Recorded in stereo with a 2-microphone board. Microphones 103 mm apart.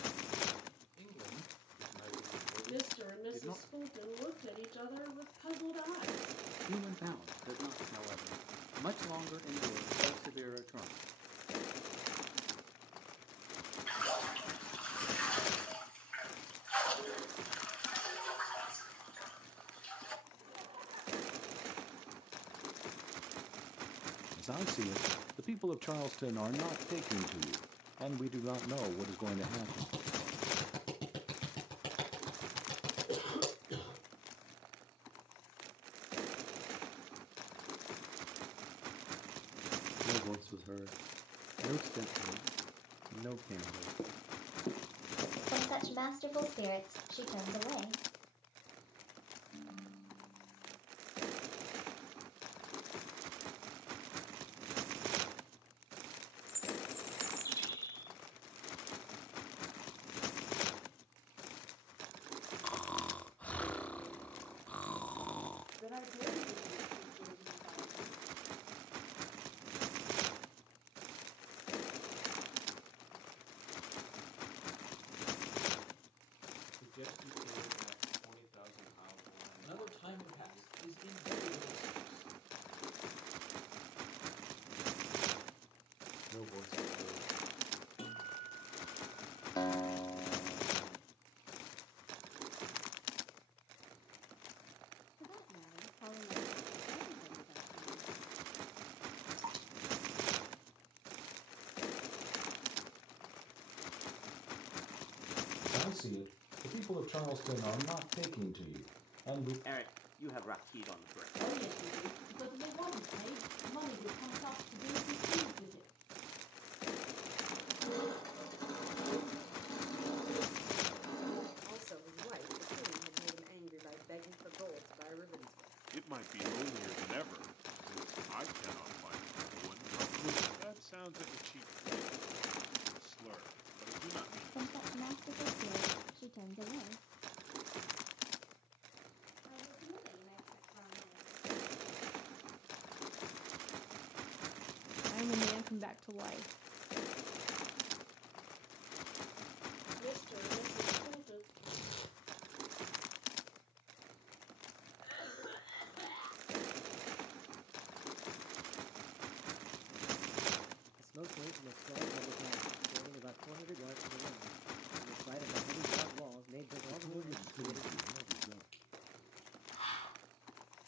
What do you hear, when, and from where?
1.0 s a man speaking: 60° left (ahead or behind), 2.5 m; by 3.7 s 15° left (ahead or behind), 1.4 m
2.7 s a woman speaking: 55° left (ahead or behind), 7.5 m
6.7 s a man speaking: 35° right (ahead or behind), 1.4 m
10.0 s dripping: 25° right (ahead or behind), 0.6 m
13.9 s a splash: 10° left (ahead or behind), 1.8 m
20.3 s laughter: 70° right (ahead or behind), 2 m
24.4 s a man speaking: 5° right (ahead or behind), 0.7 m
29.4 s a clap: 45° left (ahead or behind), 8 m
33.1 s a cough: 55° left (ahead or behind), 9 m
40.0 s a man speaking: 15° right (ahead or behind), 1.0 m
44.0 s footsteps: 55° left (ahead or behind), 2 m; by 46.5 s 40° left (ahead or behind), 4 m
45.5 s a woman speaking: 40° left (ahead or behind), 3.5 m
49.5 s a ringtone: 75° left (ahead or behind), 5.5 m
56.5 s a bird: 30° left (ahead or behind), 1.2 m
62.6 s snoring: 15° left (ahead or behind), 0.8 m
65.8 s a woman speaking: 10° right (ahead or behind), 4 m
76.8 s a man speaking: 65° left (ahead or behind), 5.5 m
79.6 s a man speaking: 70° left (ahead or behind), 3.5 m
86.3 s a man speaking: 35° left (ahead or behind), 1.6 m
88.0 s a guitar: 75° left (ahead or behind), 4 m
89.6 s a guitar: 40° left (ahead or behind), 1.0 m
95.2 s a woman speaking: 40° left (ahead or behind), 1.2 m
99.4 s dripping: 45° right (ahead or behind), 2 m
105.6 s a man speaking: 40° left (ahead or behind), 2.5 m
109.7 s a man speaking: 25° left (ahead or behind), 1.2 m
111.4 s a woman speaking: 45° left (ahead or behind), 4 m
117.5 s crushing: 35° left (ahead or behind), 4 m
121.7 s a woman speaking: 30° right (ahead or behind), 2.5 m
125.9 s a man speaking: 15° right (ahead or behind), 0.9 m
130.6 s a man speaking: 5° right (ahead or behind), 1.2 m
134.6 s a woman speaking: 45° left (ahead or behind), 0.8 m
139.5 s a woman speaking: 40° left (ahead or behind), 6.5 m
145.1 s a woman speaking: centre (ahead or behind), 0.6 m
150.0 s a woman speaking: 70° left (ahead or behind), 3 m
151.5 s tearing paper: 65° left (ahead or behind), 1.4 m
155.0 s a cough: 45° left (ahead or behind), 3.5 m
161.0 s a man speaking: 25° right (ahead or behind), 0.7 m
166.9 s a man speaking: 25° left (ahead or behind), 1.0 m
168.7 s a pop: 80° left, 5 m